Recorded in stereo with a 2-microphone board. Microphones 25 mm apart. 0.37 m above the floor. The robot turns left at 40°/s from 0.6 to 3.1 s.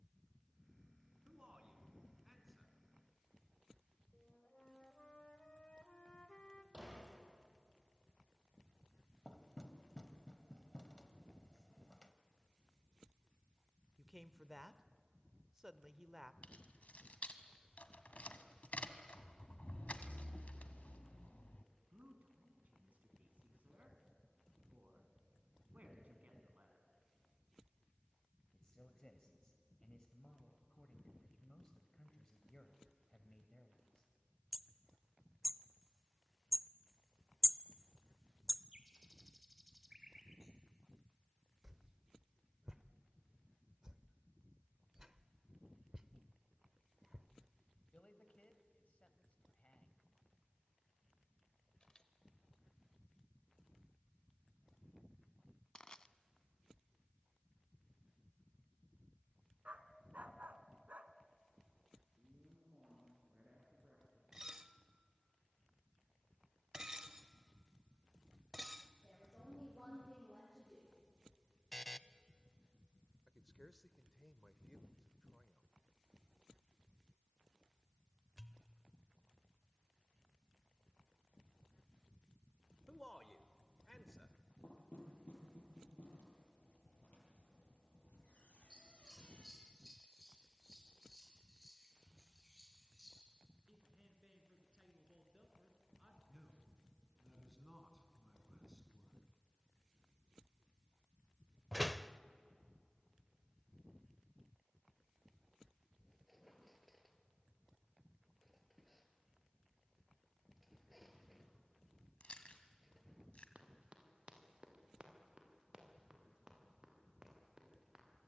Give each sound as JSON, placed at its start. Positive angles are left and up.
{"t": 1.2, "sound": "a man speaking", "azimuth_deg": -135, "distance_m": 4.0}
{"t": 4.1, "sound": "a flute", "side_deg": 45, "distance_m": 1.3}
{"t": 6.7, "sound": "a door slam", "side_deg": -35, "distance_m": 7.5}
{"t": 9.2, "sound": "knocking", "side_deg": 30, "distance_m": 1.7}
{"t": 14.0, "sound": "a man speaking", "side_deg": -20, "distance_m": 0.9}
{"t": 16.4, "sound": "keys jangling", "side_deg": 70, "distance_m": 1.5}
{"t": 21.9, "sound": "a man speaking", "side_deg": -70, "distance_m": 4.5}
{"t": 28.5, "sound": "a man speaking", "side_deg": 30, "distance_m": 1.8}
{"t": 34.5, "sound": "hammering", "side_deg": -10, "distance_m": 0.5}
{"t": 38.7, "sound": "a bird", "side_deg": -20, "distance_m": 2.5}
{"t": 41.6, "sound": "a whoosh", "side_deg": -25, "distance_m": 1.0}
{"t": 47.9, "sound": "a man speaking", "side_deg": 55, "distance_m": 2.0}
{"t": 51.8, "sound": "a camera shutter", "side_deg": 35, "distance_m": 1.7}
{"t": 55.8, "sound": "crushing", "side_deg": 40, "distance_m": 0.7}
{"t": 59.6, "sound": "a dog barking", "side_deg": -85, "distance_m": 1.2}
{"t": 62.2, "sound": "a man speaking", "side_deg": -40, "distance_m": 6.0}
{"t": 64.3, "sound": "dishes clattering", "side_deg": -20, "distance_m": 0.9}
{"t": 69.0, "sound": "a woman speaking", "side_deg": 15, "distance_m": 10.0}
{"t": 71.7, "sound": "a buzzer", "side_deg": 30, "distance_m": 0.6}
{"t": 73.3, "sound": "a man speaking", "side_deg": 30, "distance_m": 0.9}
{"t": 78.4, "sound": "a pop", "side_deg": 5, "distance_m": 1.5}
{"t": 82.9, "sound": "a man speaking", "side_deg": 25, "distance_m": 0.9}
{"t": 84.6, "sound": "knocking", "side_deg": 75, "distance_m": 6.5}
{"t": 88.7, "sound": "scissors", "side_deg": 0, "distance_m": 7.5}
{"t": 93.7, "sound": "a woman speaking", "side_deg": -30, "distance_m": 4.0}
{"t": 96.3, "sound": "a man speaking", "side_deg": -15, "distance_m": 3.5}
{"t": 101.7, "sound": "a door slam", "side_deg": -5, "distance_m": 0.7}
{"t": 106.0, "sound": "a squeak", "side_deg": 0, "distance_m": 3.0}
{"t": 112.2, "sound": "chewing", "side_deg": 55, "distance_m": 2.0}
{"t": 113.5, "sound": "running footsteps", "side_deg": -55, "distance_m": 4.5}